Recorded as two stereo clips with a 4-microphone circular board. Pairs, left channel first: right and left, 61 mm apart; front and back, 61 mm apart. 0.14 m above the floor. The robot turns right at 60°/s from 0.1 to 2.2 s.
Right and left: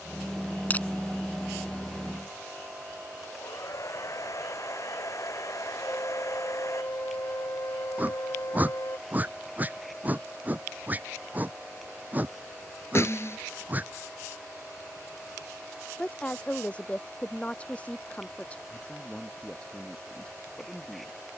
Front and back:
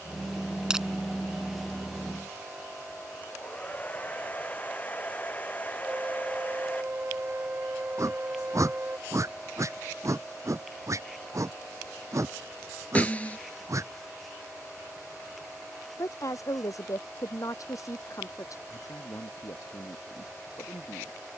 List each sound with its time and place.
0.7 s crushing: 115° right; by 0.9 s 105° right
3.2 s a hair dryer: 65° right
5.8 s a flute: 125° right
8.0 s a whoosh: 150° left
12.9 s a snare drum: 60° right
16.0 s a woman speaking: 20° right
18.7 s a man speaking: 20° right